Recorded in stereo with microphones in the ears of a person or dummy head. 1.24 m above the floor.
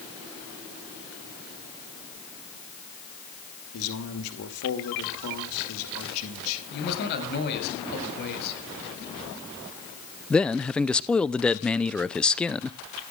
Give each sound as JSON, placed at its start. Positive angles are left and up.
{"t": 3.7, "sound": "a man speaking", "side_deg": 75, "distance_m": 2.5}
{"t": 6.7, "sound": "a man speaking", "side_deg": 50, "distance_m": 7.0}
{"t": 10.3, "sound": "a man speaking", "side_deg": 5, "distance_m": 0.6}